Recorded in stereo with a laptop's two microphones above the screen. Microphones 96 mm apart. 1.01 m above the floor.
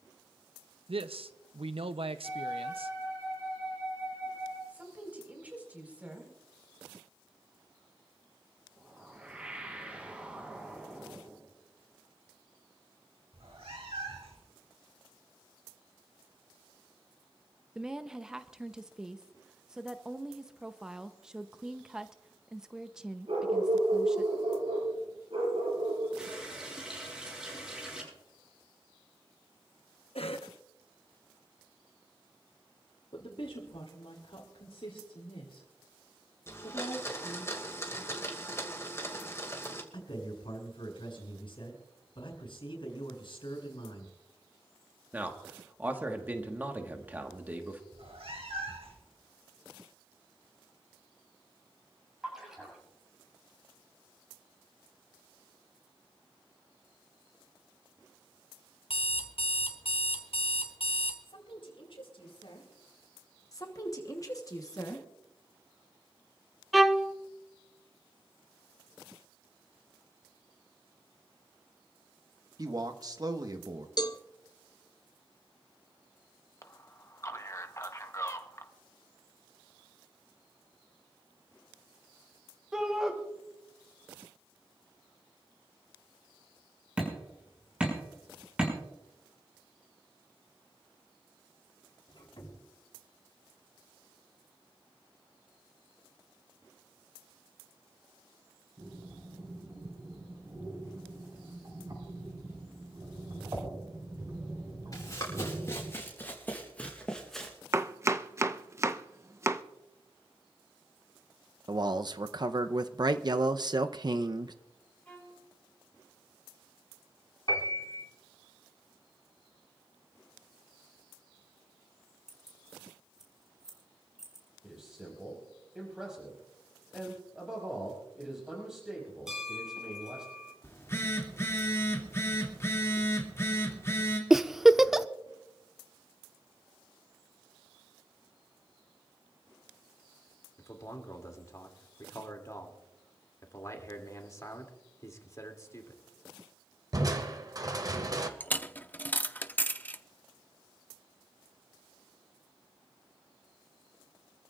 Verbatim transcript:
This we know by experience. Something to interest you, sir. The man had half turned his face so that only his profile showed clean cut and square chin against the close shut. But the visual part of my cup consists in this. I beg your pardon for addressing you, he said, but I perceive that you are disturbed in mind. Now, Arthur had been to Nottingham Town the day before. Something to interest you, sir. Something to interest you, sir. He walked slowly aboard. The walls were covered with bright yellow silk hangings. It is simple, impressive, and above all, it is unmistakable in its main west. If a blonde girl doesn't talk, we call her a doll. If a light-haired man is silent, he's considered stupid.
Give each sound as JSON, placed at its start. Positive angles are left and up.
{"t": 0.9, "sound": "a man speaking", "side_deg": -75, "distance_m": 0.7}
{"t": 2.2, "sound": "a flute", "side_deg": -30, "distance_m": 7.0}
{"t": 4.7, "sound": "a woman speaking", "side_deg": -15, "distance_m": 5.0}
{"t": 8.8, "sound": "a whoosh", "side_deg": -10, "distance_m": 2.5}
{"t": 13.3, "sound": "a cat meowing", "side_deg": -85, "distance_m": 3.0}
{"t": 17.8, "sound": "a woman speaking", "side_deg": -10, "distance_m": 0.7}
{"t": 23.3, "sound": "a dog barking", "side_deg": -85, "distance_m": 9.5}
{"t": 26.2, "sound": "a running tap", "side_deg": -10, "distance_m": 9.0}
{"t": 30.1, "sound": "a cough", "side_deg": 75, "distance_m": 1.1}
{"t": 33.1, "sound": "a woman speaking", "side_deg": 65, "distance_m": 2.5}
{"t": 36.5, "sound": "a blender", "side_deg": 30, "distance_m": 2.0}
{"t": 39.9, "sound": "a man speaking", "side_deg": 60, "distance_m": 5.0}
{"t": 45.1, "sound": "a man speaking", "side_deg": -20, "distance_m": 1.4}
{"t": 47.9, "sound": "a cat meowing", "side_deg": -70, "distance_m": 2.0}
{"t": 52.2, "sound": "a splash", "side_deg": -5, "distance_m": 7.5}
{"t": 58.9, "sound": "an alarm clock", "side_deg": 80, "distance_m": 1.8}
{"t": 61.2, "sound": "a woman speaking", "side_deg": 60, "distance_m": 4.5}
{"t": 63.5, "sound": "a woman speaking", "side_deg": 35, "distance_m": 1.2}
{"t": 66.7, "sound": "a violin", "side_deg": 0, "distance_m": 0.7}
{"t": 72.6, "sound": "a man speaking", "side_deg": -40, "distance_m": 1.4}
{"t": 74.0, "sound": "a cowbell", "side_deg": 45, "distance_m": 0.5}
{"t": 76.6, "sound": "a man speaking", "side_deg": 30, "distance_m": 1.0}
{"t": 82.7, "sound": "a shout", "side_deg": -5, "distance_m": 1.3}
{"t": 87.0, "sound": "hammering", "side_deg": -10, "distance_m": 6.5}
{"t": 92.1, "sound": "a squeak", "side_deg": 45, "distance_m": 6.5}
{"t": 98.8, "sound": "breathing", "side_deg": -45, "distance_m": 4.5}
{"t": 104.9, "sound": "running footsteps", "side_deg": 40, "distance_m": 5.0}
{"t": 107.7, "sound": "chopping", "side_deg": -30, "distance_m": 0.7}
{"t": 111.7, "sound": "a man speaking", "side_deg": -45, "distance_m": 0.7}
{"t": 115.0, "sound": "a violin", "side_deg": 15, "distance_m": 4.0}
{"t": 117.5, "sound": "a piano", "side_deg": 45, "distance_m": 3.0}
{"t": 122.3, "sound": "keys jangling", "side_deg": -5, "distance_m": 4.0}
{"t": 124.6, "sound": "a man speaking", "side_deg": -5, "distance_m": 6.0}
{"t": 129.3, "sound": "a bell", "side_deg": -5, "distance_m": 7.5}
{"t": 130.6, "sound": "a phone buzzing", "side_deg": 30, "distance_m": 2.5}
{"t": 134.3, "sound": "a giggle", "side_deg": -5, "distance_m": 0.6}
{"t": 140.6, "sound": "a man speaking", "side_deg": 35, "distance_m": 2.5}
{"t": 146.9, "sound": "crushing", "side_deg": -40, "distance_m": 1.0}
{"t": 148.4, "sound": "a dropped coin", "side_deg": 20, "distance_m": 0.6}